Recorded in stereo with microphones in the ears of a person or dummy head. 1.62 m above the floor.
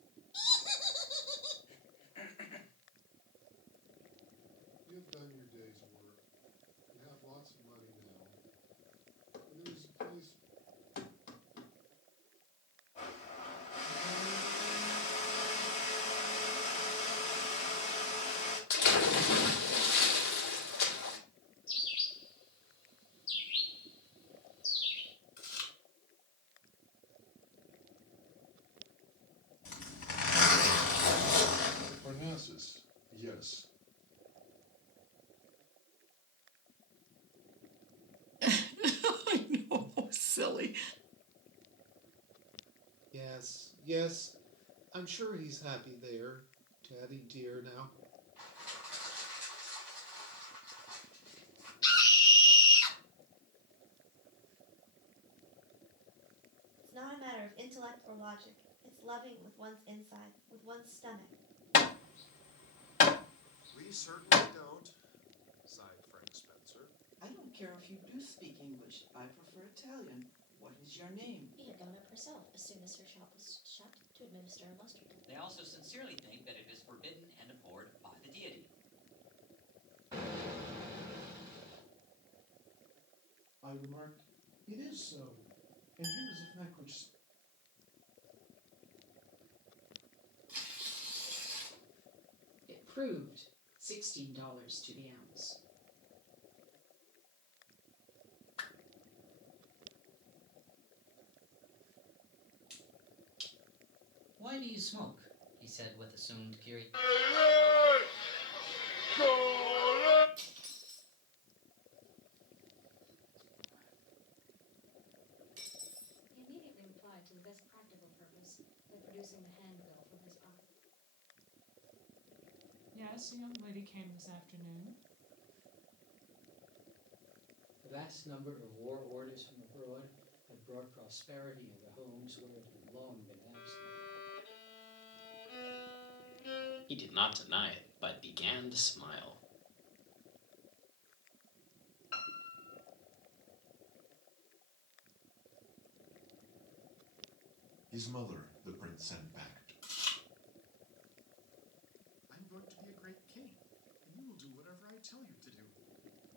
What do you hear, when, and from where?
0.3 s laughter: 30° left (ahead or behind), 2 m; by 1.6 s 15° left (ahead or behind), 2.5 m
1.7 s throat clearing: 25° left (ahead or behind), 1.7 m
4.9 s a man speaking: 20° left (ahead or behind), 3.5 m
9.3 s knocking: 55° left (ahead or behind), 1.5 m
12.9 s a blender: 40° left (ahead or behind), 1.9 m
18.7 s a splash: 55° left (ahead or behind), 2.5 m
21.7 s a bird: 60° left (ahead or behind), 2.5 m
25.4 s chewing: 50° left (ahead or behind), 3 m
29.6 s a zipper: 45° left (ahead or behind), 1.9 m
32.0 s a man speaking: 15° right (ahead or behind), 5.5 m
38.4 s a giggle: 50° right (ahead or behind), 0.6 m
43.1 s a man speaking: 40° right (ahead or behind), 0.6 m
48.4 s crushing: 5° right (ahead or behind), 5 m
51.8 s a scream: 20° left (ahead or behind), 1.6 m
56.8 s a woman speaking: 30° right (ahead or behind), 1.2 m
61.7 s hammering: 40° left (ahead or behind), 0.9 m
63.7 s a man speaking: 80° left, 1.1 m
67.2 s a woman speaking: 15° right (ahead or behind), 5.5 m
71.6 s a woman speaking: 20° right (ahead or behind), 4.5 m
75.3 s a man speaking: 5° right (ahead or behind), 6 m
80.1 s an explosion: 20° right (ahead or behind), 2 m
83.6 s a man speaking: 25° right (ahead or behind), 3 m
86.0 s a clink: 20° right (ahead or behind), 2.5 m
90.5 s tearing paper: 10° right (ahead or behind), 3 m
92.7 s a woman speaking: 20° right (ahead or behind), 3 m
98.6 s a whoosh: 35° left (ahead or behind), 0.8 m
102.7 s a finger snap: centre (ahead or behind), 4 m
104.4 s a man speaking: 15° right (ahead or behind), 2 m
106.9 s singing: 25° left (ahead or behind), 0.5 m
110.4 s cutlery clinking: 25° right (ahead or behind), 2.0 m
116.3 s a woman speaking: 5° left (ahead or behind), 4.5 m
122.9 s a woman speaking: 50° right (ahead or behind), 0.9 m
127.8 s a man speaking: 15° right (ahead or behind), 5 m
133.5 s a violin: 60° left (ahead or behind), 1.6 m
136.9 s a man speaking: 30° left (ahead or behind), 1.5 m
142.1 s a piano: 45° left (ahead or behind), 1.9 m
147.9 s a man speaking: 15° right (ahead or behind), 2.5 m
149.8 s chewing: 20° left (ahead or behind), 2.5 m
152.3 s a man speaking: 80° left, 2.5 m